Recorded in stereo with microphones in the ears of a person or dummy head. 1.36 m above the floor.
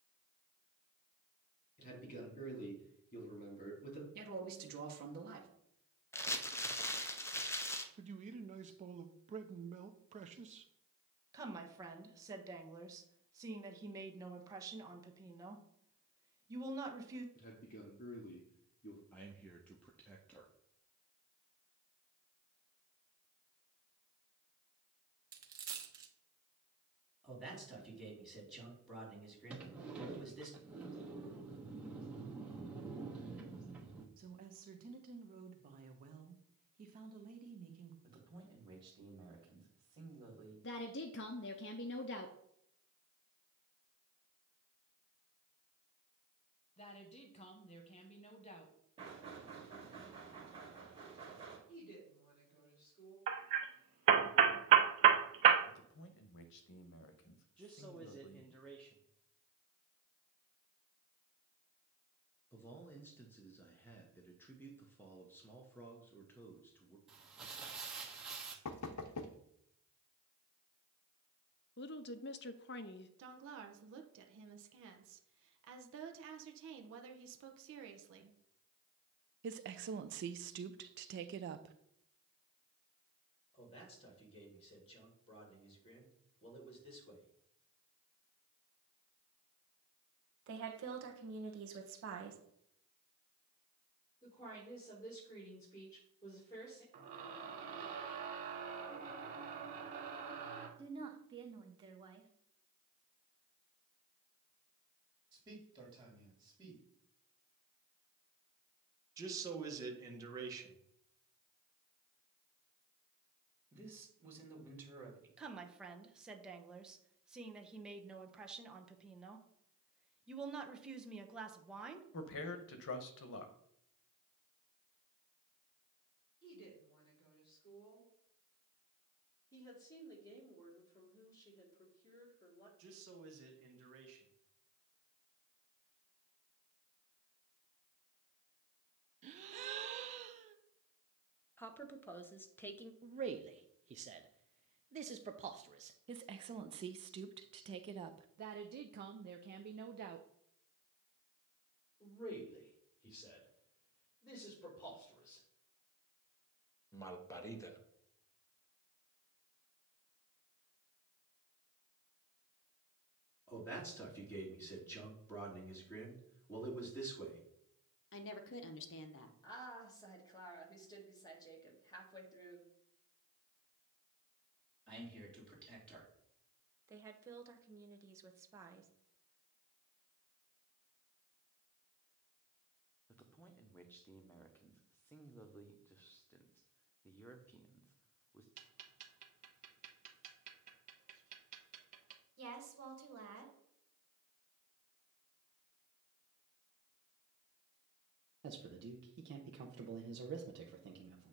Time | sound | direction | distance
1.8 | a man speaking | 35° left (ahead or behind) | 3 m
4.2 | a man speaking | 50° right (ahead or behind) | 1.3 m
6.1 | crumpling | 10° left (ahead or behind) | 0.8 m
8.0 | a man speaking | 35° right (ahead or behind) | 0.7 m
11.3 | a woman speaking | 25° right (ahead or behind) | 1.3 m
17.4 | a man speaking | 40° left (ahead or behind) | 1.0 m
19.1 | a man speaking | 5° left (ahead or behind) | 0.6 m
25.3 | a dropped coin | 25° right (ahead or behind) | 0.9 m
27.2 | a man speaking | centre (ahead or behind) | 3.5 m
29.5 | a sliding door | 10° right (ahead or behind) | 1.1 m
34.2 | a woman speaking | 45° right (ahead or behind) | 1.0 m
38.0 | a man speaking | 25° right (ahead or behind) | 2.0 m
40.6 | a woman speaking | 50° left (ahead or behind) | 0.5 m
46.8 | a woman speaking | 30° left (ahead or behind) | 1.1 m
49.0 | knocking | 30° right (ahead or behind) | 1.9 m
51.7 | a woman speaking | 20° left (ahead or behind) | 4.5 m
53.3 | hammering | 25° right (ahead or behind) | 0.7 m
55.7 | a man speaking | 60° left (ahead or behind) | 0.8 m
57.6 | a man speaking | 5° left (ahead or behind) | 0.6 m
62.5 | a man speaking | 5° left (ahead or behind) | 1.0 m
67.1 | crumpling | 10° right (ahead or behind) | 1.1 m
68.7 | knocking | 80° left | 0.6 m
71.8 | a woman speaking | 45° left (ahead or behind) | 0.5 m
73.2 | a woman speaking | 70° right (ahead or behind) | 0.9 m
79.4 | a woman speaking | 55° right (ahead or behind) | 0.6 m
83.5 | a man speaking | 25° left (ahead or behind) | 2.5 m
90.5 | a woman speaking | 65° right (ahead or behind) | 1.2 m
94.2 | a woman speaking | 15° left (ahead or behind) | 4 m
96.9 | a squeak | 45° right (ahead or behind) | 1.9 m
100.8 | a woman speaking | 30° right (ahead or behind) | 1.2 m
105.3 | a man speaking | 15° right (ahead or behind) | 2.5 m
109.2 | a man speaking | 20° right (ahead or behind) | 1.6 m
113.7 | a man speaking | 20° right (ahead or behind) | 2 m
115.4 | a woman speaking | 10° right (ahead or behind) | 1.0 m
122.1 | a man speaking | 60° left (ahead or behind) | 0.8 m
126.4 | a woman speaking | 20° left (ahead or behind) | 4.5 m
129.5 | a woman speaking | 15° left (ahead or behind) | 2.5 m
132.8 | a man speaking | 65° right (ahead or behind) | 1.4 m
139.2 | a gasp | 40° right (ahead or behind) | 0.7 m
141.6 | a woman speaking | 5° left (ahead or behind) | 0.8 m
143.0 | a man speaking | 35° right (ahead or behind) | 0.6 m
146.1 | a woman speaking | 30° right (ahead or behind) | 0.6 m
148.4 | a woman speaking | 50° right (ahead or behind) | 0.5 m
152.0 | a man speaking | 15° left (ahead or behind) | 4.5 m
156.9 | a man speaking | 15° left (ahead or behind) | 1.0 m
163.5 | a man speaking | 10° left (ahead or behind) | 3 m
168.1 | a woman speaking | 65° left (ahead or behind) | 0.8 m
169.4 | a woman speaking | 15° left (ahead or behind) | 1.7 m
174.9 | a man speaking | centre (ahead or behind) | 2.5 m
176.9 | a woman speaking | 20° right (ahead or behind) | 1.0 m
183.1 | a man speaking | 10° left (ahead or behind) | 0.8 m
188.6 | ticking | 45° right (ahead or behind) | 1.1 m
192.4 | a woman speaking | 80° right | 1.8 m
198.4 | a man speaking | 65° right (ahead or behind) | 0.9 m